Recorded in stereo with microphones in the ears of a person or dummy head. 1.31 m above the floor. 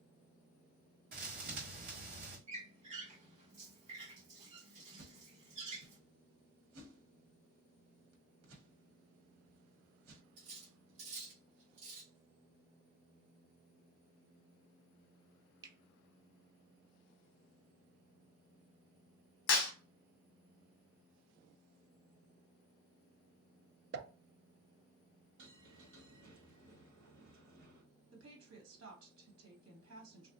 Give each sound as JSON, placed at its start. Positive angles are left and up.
{"t": 1.1, "sound": "a thud", "side_deg": -45, "distance_m": 1.3}
{"t": 2.5, "sound": "a squeak", "side_deg": -30, "distance_m": 1.3}
{"t": 5.0, "sound": "a whoosh", "side_deg": -80, "distance_m": 1.4}
{"t": 10.4, "sound": "cutlery clinking", "side_deg": -35, "distance_m": 1.0}
{"t": 15.6, "sound": "a finger snap", "side_deg": -25, "distance_m": 0.7}
{"t": 19.5, "sound": "a clap", "side_deg": 75, "distance_m": 0.8}
{"t": 23.9, "sound": "a pop", "side_deg": -55, "distance_m": 0.5}
{"t": 25.4, "sound": "a bell", "side_deg": -65, "distance_m": 1.2}
{"t": 28.1, "sound": "a woman speaking", "side_deg": -85, "distance_m": 1.7}